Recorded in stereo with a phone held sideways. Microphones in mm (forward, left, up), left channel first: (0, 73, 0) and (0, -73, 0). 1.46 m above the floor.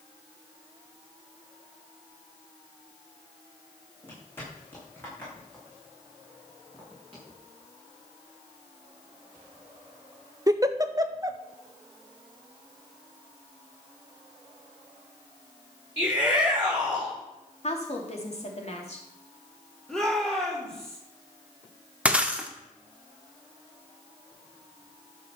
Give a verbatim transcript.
Yeah! Household business, said the match.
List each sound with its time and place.
4.0 s footsteps: 15° left (ahead or behind), 5.5 m; by 7.4 s 5° left (ahead or behind), 7 m
10.5 s a giggle: 25° right (ahead or behind), 0.7 m
16.0 s a shout: 10° right (ahead or behind), 6 m
17.6 s a woman speaking: 50° left (ahead or behind), 2.5 m
19.9 s a shout: 5° left (ahead or behind), 4.5 m
22.1 s breaking glass: 10° right (ahead or behind), 1.2 m